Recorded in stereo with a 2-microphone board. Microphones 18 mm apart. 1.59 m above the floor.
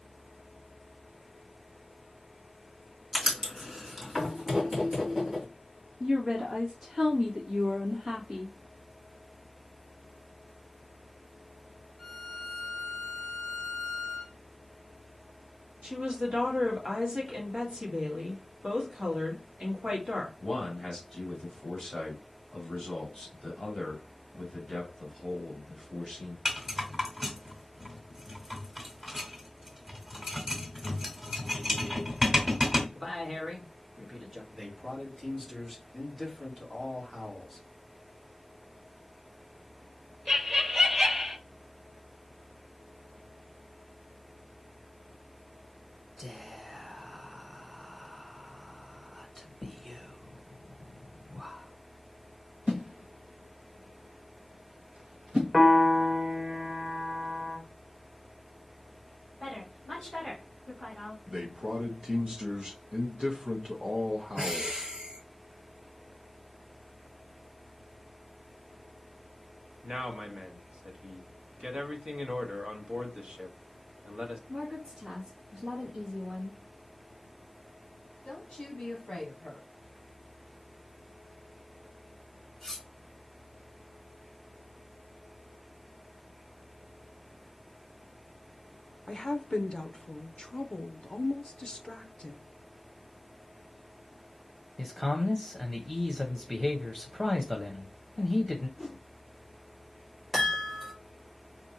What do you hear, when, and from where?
3.1 s writing: 15° right (ahead or behind), 2 m
6.0 s a woman speaking: 30° right (ahead or behind), 2.0 m
12.0 s a violin: 35° left (ahead or behind), 2.5 m
15.8 s a woman speaking: 50° right (ahead or behind), 1.6 m
20.4 s a man speaking: 50° left (ahead or behind), 2.5 m
26.4 s a rattle: 25° right (ahead or behind), 1.5 m
33.0 s a man speaking: 5° left (ahead or behind), 2.0 m
34.5 s a man speaking: 20° left (ahead or behind), 2 m
40.3 s laughter: 15° right (ahead or behind), 0.7 m
46.2 s whispering: 25° right (ahead or behind), 1.1 m
52.7 s a whoosh: 60° right (ahead or behind), 0.9 m
55.5 s a piano: 20° right (ahead or behind), 0.9 m
59.4 s a woman speaking: 40° left (ahead or behind), 2 m
61.3 s a man speaking: 40° right (ahead or behind), 1.0 m
64.4 s breathing: 50° right (ahead or behind), 0.6 m
69.8 s a man speaking: 60° right (ahead or behind), 1.1 m
74.5 s a woman speaking: 40° right (ahead or behind), 1.4 m
78.2 s a woman speaking: 75° left (ahead or behind), 1.1 m
82.6 s cutlery clinking: 30° left (ahead or behind), 1.8 m
89.1 s a woman speaking: 55° left (ahead or behind), 0.6 m
94.8 s a man speaking: 10° left (ahead or behind), 0.6 m
98.8 s a whoosh: centre (ahead or behind), 1.4 m
100.3 s a chime: centre (ahead or behind), 1.9 m